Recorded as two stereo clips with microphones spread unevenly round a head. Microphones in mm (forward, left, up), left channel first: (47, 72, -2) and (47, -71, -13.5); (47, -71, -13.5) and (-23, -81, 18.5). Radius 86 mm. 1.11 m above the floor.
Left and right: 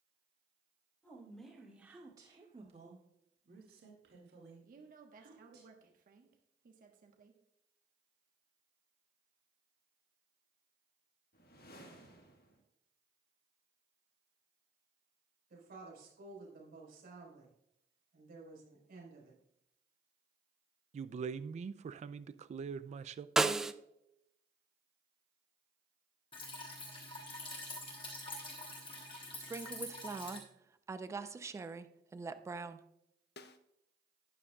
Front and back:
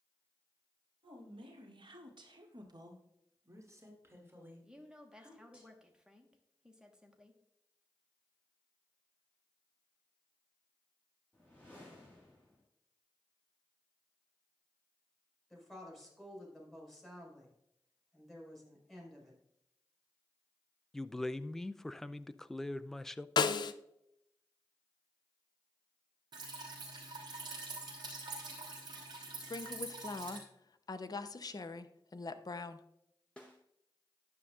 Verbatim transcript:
Oh, Mary, how terrible, Ruth said pitifully. You know best how, how to work it, Frank, he said simply. Their father scolded them both soundly, and there was an end of it. You blame me for having declared myself... Sprinkle with flour, add a glass of sherry, and let brown.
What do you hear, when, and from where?
1.0 s a woman speaking: 170° left, 2 m; by 5.6 s 95° right, 3.5 m
4.6 s a woman speaking: 80° right, 1.3 m
11.3 s a whoosh: 85° left, 1.6 m
15.5 s a woman speaking: 80° right, 5 m
20.9 s a man speaking: 60° right, 0.5 m
23.4 s a snare drum: 5° right, 0.5 m
26.3 s dripping: 150° left, 1.4 m
29.4 s a woman speaking: 20° right, 0.8 m
33.4 s a snare drum: 90° left, 0.6 m